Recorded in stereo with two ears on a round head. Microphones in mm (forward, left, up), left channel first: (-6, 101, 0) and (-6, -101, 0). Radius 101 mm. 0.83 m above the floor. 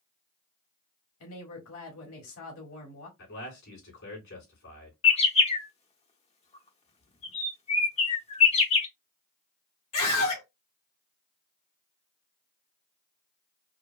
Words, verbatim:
And they were glad when they saw the warm water. At last he is declared justified.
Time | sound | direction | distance
1.2 | a woman speaking | 65° left (ahead or behind) | 1.8 m
3.2 | a man speaking | 60° left (ahead or behind) | 2.5 m
5.0 | a bird | 30° left (ahead or behind) | 0.8 m
9.9 | a scream | 75° left (ahead or behind) | 2.5 m